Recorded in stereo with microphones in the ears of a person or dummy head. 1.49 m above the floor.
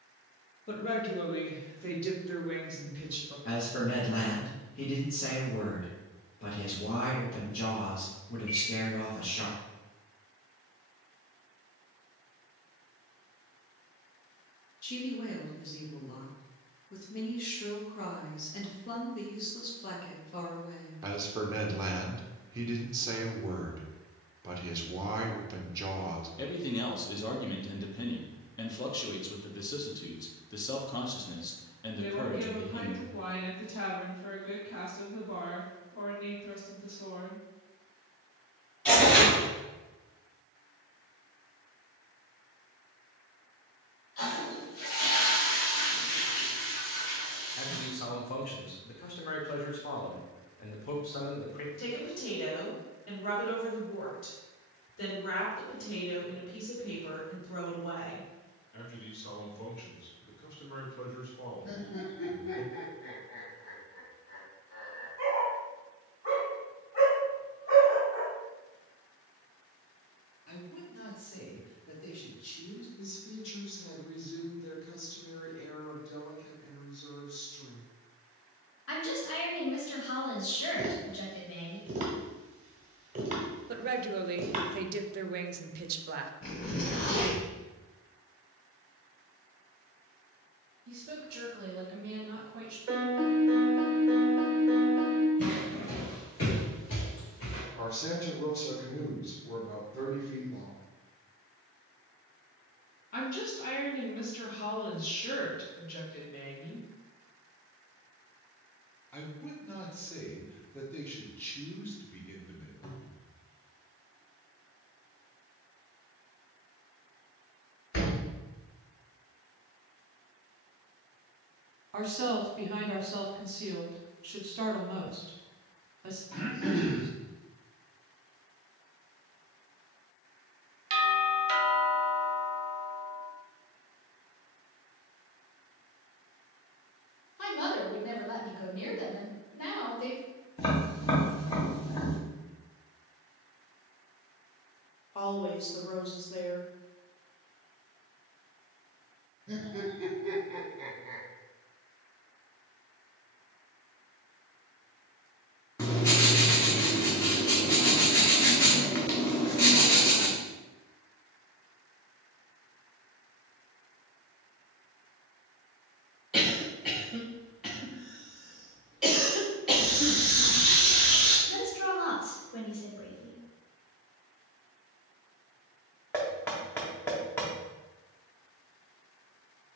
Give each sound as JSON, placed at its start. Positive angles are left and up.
{"t": 0.7, "sound": "a woman speaking", "side_deg": 50, "distance_m": 0.9}
{"t": 3.5, "sound": "a man speaking", "side_deg": 50, "distance_m": 1.0}
{"t": 8.5, "sound": "a microwave", "side_deg": 45, "distance_m": 0.8}
{"t": 14.8, "sound": "a woman speaking", "side_deg": 50, "distance_m": 1.2}
{"t": 21.0, "sound": "a man speaking", "side_deg": -20, "distance_m": 0.6}
{"t": 26.4, "sound": "a man speaking", "side_deg": 25, "distance_m": 0.7}
{"t": 32.0, "sound": "a woman speaking", "side_deg": 85, "distance_m": 1.3}
{"t": 38.9, "sound": "tearing paper", "side_deg": 10, "distance_m": 1.2}
{"t": 44.2, "sound": "a toilet flushing", "side_deg": 50, "distance_m": 1.4}
{"t": 47.6, "sound": "a man speaking", "side_deg": 40, "distance_m": 0.7}
{"t": 51.8, "sound": "a woman speaking", "side_deg": 80, "distance_m": 1.4}
{"t": 58.7, "sound": "a man speaking", "side_deg": 65, "distance_m": 1.2}
{"t": 61.6, "sound": "laughter", "side_deg": 70, "distance_m": 0.9}
{"t": 65.2, "sound": "a dog barking", "side_deg": 25, "distance_m": 1.4}
{"t": 70.5, "sound": "a man speaking", "side_deg": 45, "distance_m": 1.6}
{"t": 73.0, "sound": "a woman speaking", "side_deg": 65, "distance_m": 1.2}
{"t": 78.9, "sound": "a woman speaking", "side_deg": 75, "distance_m": 1.5}
{"t": 80.8, "sound": "tapping", "side_deg": -35, "distance_m": 0.8}
{"t": 83.7, "sound": "a woman speaking", "side_deg": -45, "distance_m": 0.5}
{"t": 86.4, "sound": "a zipper", "side_deg": 35, "distance_m": 1.5}
{"t": 90.9, "sound": "a woman speaking", "side_deg": -55, "distance_m": 0.7}
{"t": 92.9, "sound": "a piano", "side_deg": -25, "distance_m": 0.6}
{"t": 95.4, "sound": "footsteps", "side_deg": 0, "distance_m": 1.6}
{"t": 97.7, "sound": "a man speaking", "side_deg": 20, "distance_m": 1.3}
{"t": 103.1, "sound": "a woman speaking", "side_deg": 50, "distance_m": 1.3}
{"t": 109.1, "sound": "a man speaking", "side_deg": 10, "distance_m": 1.0}
{"t": 112.8, "sound": "a cupboard door", "side_deg": 20, "distance_m": 0.7}
{"t": 117.9, "sound": "a thud", "side_deg": 55, "distance_m": 1.8}
{"t": 121.9, "sound": "a woman speaking", "side_deg": -50, "distance_m": 0.7}
{"t": 126.3, "sound": "throat clearing", "side_deg": 30, "distance_m": 1.8}
{"t": 130.9, "sound": "a doorbell", "side_deg": -25, "distance_m": 1.0}
{"t": 137.4, "sound": "a woman speaking", "side_deg": 75, "distance_m": 1.5}
{"t": 140.6, "sound": "tapping", "side_deg": 20, "distance_m": 0.7}
{"t": 145.2, "sound": "a woman speaking", "side_deg": 30, "distance_m": 0.7}
{"t": 149.5, "sound": "laughter", "side_deg": -25, "distance_m": 1.7}
{"t": 155.8, "sound": "writing", "side_deg": 10, "distance_m": 0.5}
{"t": 166.3, "sound": "a cough", "side_deg": 0, "distance_m": 1.9}
{"t": 169.7, "sound": "a running tap", "side_deg": 40, "distance_m": 1.1}
{"t": 171.5, "sound": "a woman speaking", "side_deg": 80, "distance_m": 1.4}
{"t": 176.1, "sound": "knocking", "side_deg": 5, "distance_m": 0.6}